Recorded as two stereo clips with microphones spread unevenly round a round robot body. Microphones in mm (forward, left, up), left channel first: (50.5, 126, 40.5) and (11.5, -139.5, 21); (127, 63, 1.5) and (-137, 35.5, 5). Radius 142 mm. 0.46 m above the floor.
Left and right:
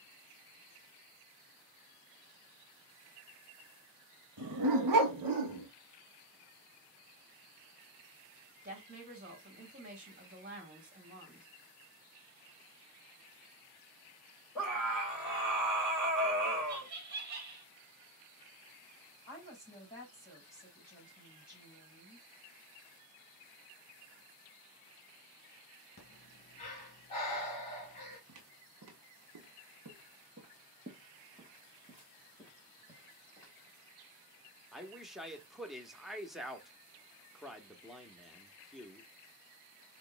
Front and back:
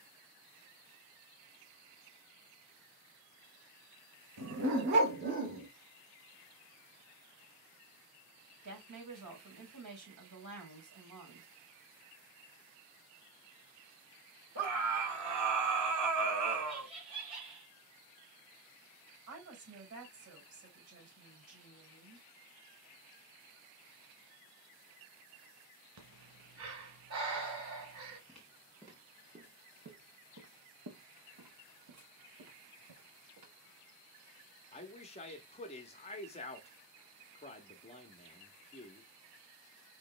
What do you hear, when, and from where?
4.4 s a dog barking: 135° right, 0.7 m; by 5.7 s 105° right, 1.4 m
8.6 s a woman speaking: 155° right, 2.5 m
14.6 s a scream: 175° left, 3.5 m
16.7 s laughter: 85° right, 1.4 m
19.3 s a woman speaking: 160° left, 3.5 m
26.0 s breathing: 150° left, 1.7 m
28.3 s footsteps: 85° right, 1.5 m; by 33.5 s 165° left, 2.5 m
34.7 s a man speaking: 20° right, 0.8 m